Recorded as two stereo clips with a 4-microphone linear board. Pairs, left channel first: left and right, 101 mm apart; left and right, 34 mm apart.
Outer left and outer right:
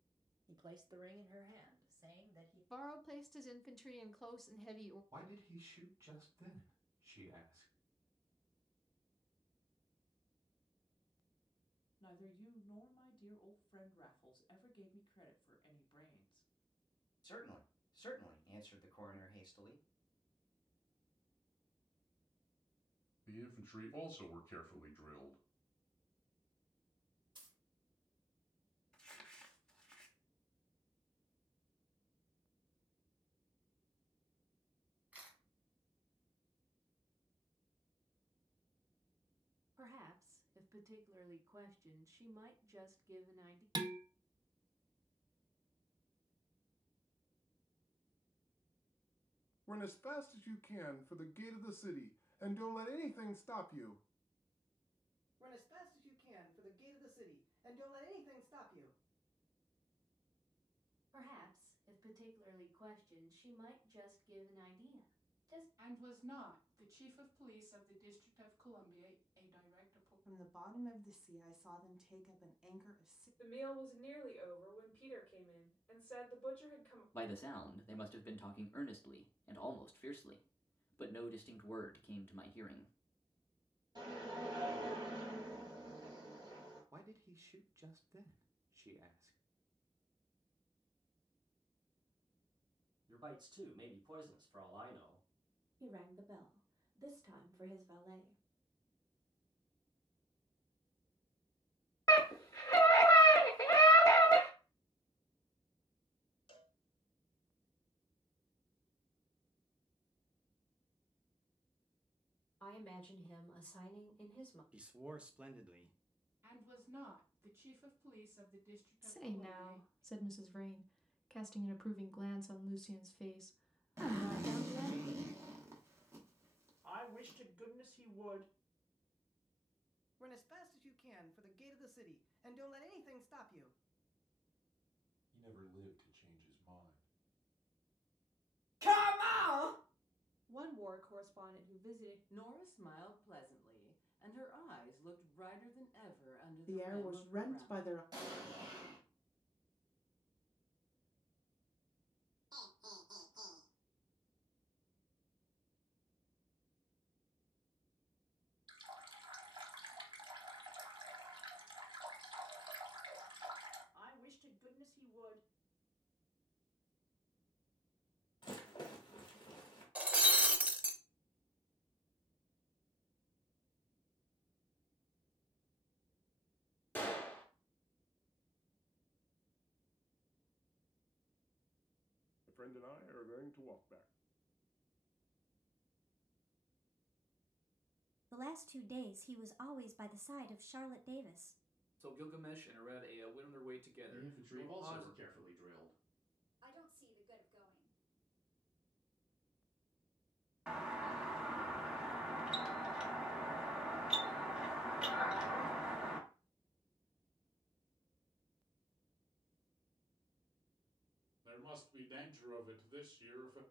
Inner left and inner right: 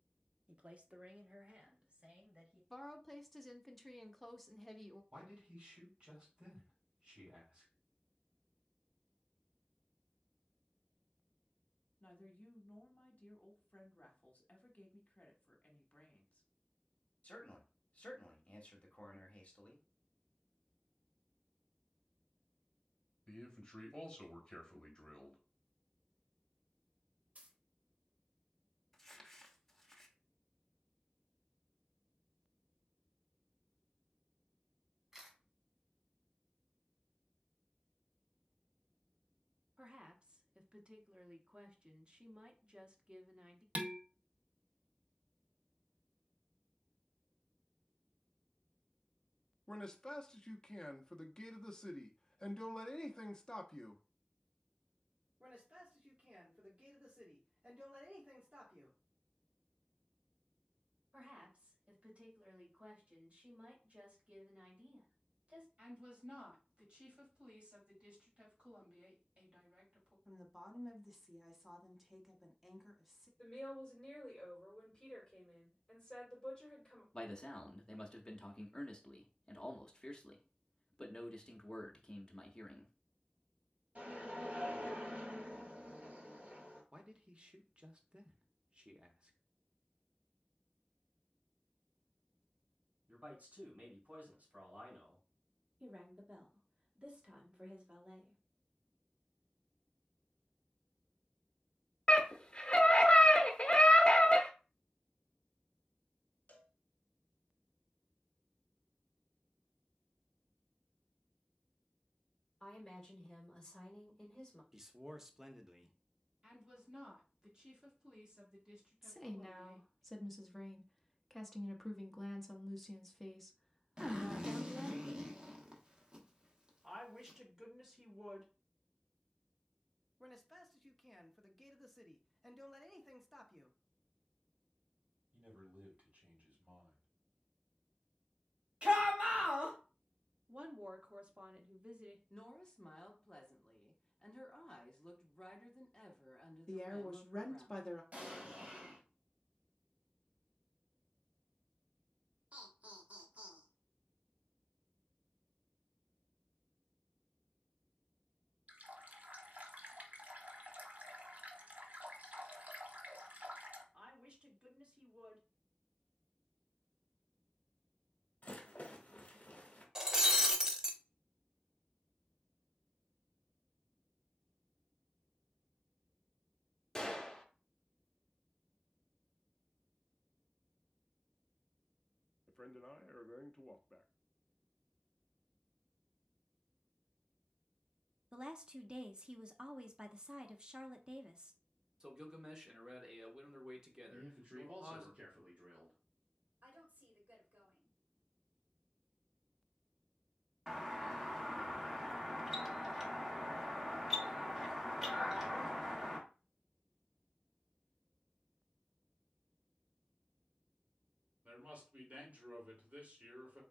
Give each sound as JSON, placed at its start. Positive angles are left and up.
{"t": 0.5, "sound": "a man speaking", "side_deg": -40, "distance_m": 0.8}
{"t": 2.7, "sound": "a woman speaking", "side_deg": 0, "distance_m": 0.6}
{"t": 5.1, "sound": "a man speaking", "side_deg": -30, "distance_m": 3.0}
{"t": 12.0, "sound": "a woman speaking", "side_deg": 50, "distance_m": 1.2}
{"t": 17.2, "sound": "a man speaking", "side_deg": 45, "distance_m": 1.2}
{"t": 23.3, "sound": "a man speaking", "side_deg": 25, "distance_m": 2.5}
{"t": 27.4, "sound": "a dropped coin", "side_deg": -50, "distance_m": 1.0}
{"t": 28.9, "sound": "crumpling", "side_deg": 10, "distance_m": 0.8}
{"t": 35.1, "sound": "a camera shutter", "side_deg": -15, "distance_m": 1.7}
{"t": 39.8, "sound": "a woman speaking", "side_deg": -30, "distance_m": 0.8}
{"t": 43.8, "sound": "dishes clattering", "side_deg": -45, "distance_m": 0.6}
{"t": 49.7, "sound": "a man speaking", "side_deg": 25, "distance_m": 0.7}
{"t": 55.4, "sound": "a man speaking", "side_deg": -40, "distance_m": 1.7}
{"t": 61.1, "sound": "a woman speaking", "side_deg": -40, "distance_m": 3.0}
{"t": 65.8, "sound": "a woman speaking", "side_deg": -35, "distance_m": 3.0}
{"t": 70.2, "sound": "a woman speaking", "side_deg": -5, "distance_m": 1.0}
{"t": 73.4, "sound": "a woman speaking", "side_deg": 20, "distance_m": 2.5}
{"t": 77.1, "sound": "a man speaking", "side_deg": 20, "distance_m": 0.7}
{"t": 84.0, "sound": "a whoosh", "side_deg": -45, "distance_m": 2.5}
{"t": 86.9, "sound": "a man speaking", "side_deg": -30, "distance_m": 0.8}
{"t": 93.1, "sound": "a man speaking", "side_deg": -50, "distance_m": 2.5}
{"t": 95.8, "sound": "a woman speaking", "side_deg": -35, "distance_m": 1.4}
{"t": 102.1, "sound": "a scream", "side_deg": 35, "distance_m": 0.8}
{"t": 106.5, "sound": "a cowbell", "side_deg": 55, "distance_m": 1.1}
{"t": 112.6, "sound": "a woman speaking", "side_deg": 15, "distance_m": 2.0}
{"t": 114.7, "sound": "a man speaking", "side_deg": -10, "distance_m": 0.6}
{"t": 116.4, "sound": "a woman speaking", "side_deg": -25, "distance_m": 1.5}
{"t": 119.0, "sound": "a woman speaking", "side_deg": 5, "distance_m": 0.7}
{"t": 124.0, "sound": "a zipper", "side_deg": -30, "distance_m": 1.0}
{"t": 126.8, "sound": "a woman speaking", "side_deg": -15, "distance_m": 2.0}
{"t": 130.2, "sound": "a man speaking", "side_deg": 0, "distance_m": 0.7}
{"t": 135.3, "sound": "a man speaking", "side_deg": -45, "distance_m": 2.5}
{"t": 138.8, "sound": "a shout", "side_deg": -35, "distance_m": 3.0}
{"t": 140.5, "sound": "a woman speaking", "side_deg": -35, "distance_m": 0.9}
{"t": 142.3, "sound": "a woman speaking", "side_deg": 25, "distance_m": 1.2}
{"t": 146.7, "sound": "a woman speaking", "side_deg": 20, "distance_m": 0.7}
{"t": 148.1, "sound": "an explosion", "side_deg": -45, "distance_m": 2.5}
{"t": 152.5, "sound": "laughter", "side_deg": -45, "distance_m": 1.3}
{"t": 158.7, "sound": "a running tap", "side_deg": -55, "distance_m": 0.8}
{"t": 163.9, "sound": "a woman speaking", "side_deg": -35, "distance_m": 1.2}
{"t": 168.4, "sound": "a rattle", "side_deg": 50, "distance_m": 1.2}
{"t": 169.9, "sound": "breaking glass", "side_deg": -15, "distance_m": 0.6}
{"t": 176.9, "sound": "a gunshot", "side_deg": 20, "distance_m": 0.9}
{"t": 182.5, "sound": "a man speaking", "side_deg": 20, "distance_m": 0.6}
{"t": 188.3, "sound": "a woman speaking", "side_deg": -25, "distance_m": 0.6}
{"t": 192.0, "sound": "a man speaking", "side_deg": -20, "distance_m": 1.1}
{"t": 194.1, "sound": "a man speaking", "side_deg": -35, "distance_m": 1.7}
{"t": 196.6, "sound": "a woman speaking", "side_deg": -55, "distance_m": 2.0}
{"t": 200.7, "sound": "a doorbell", "side_deg": -5, "distance_m": 1.1}
{"t": 211.4, "sound": "a man speaking", "side_deg": -50, "distance_m": 2.0}